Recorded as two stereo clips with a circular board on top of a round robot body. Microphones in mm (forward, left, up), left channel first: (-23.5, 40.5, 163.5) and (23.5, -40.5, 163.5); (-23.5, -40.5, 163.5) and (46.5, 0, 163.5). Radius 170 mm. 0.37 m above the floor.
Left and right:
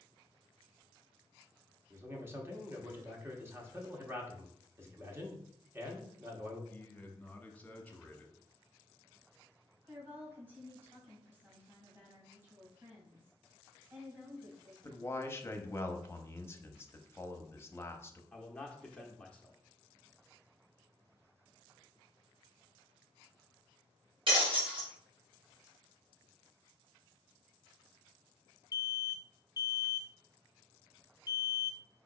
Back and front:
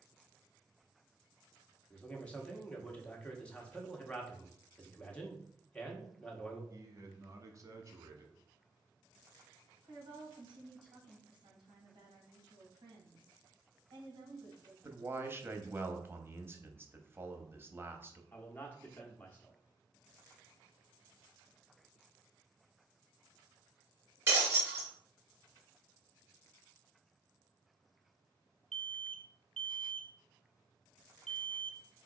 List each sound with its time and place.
1.9 s a man speaking: 90° right, 1.4 m
6.7 s a man speaking: 50° left, 1.2 m
9.8 s a woman speaking: 10° left, 2.5 m
14.8 s a man speaking: 75° left, 1.0 m
18.3 s a man speaking: 175° right, 0.9 m
24.3 s breaking glass: 30° right, 2 m
28.7 s an alarm: 135° left, 0.6 m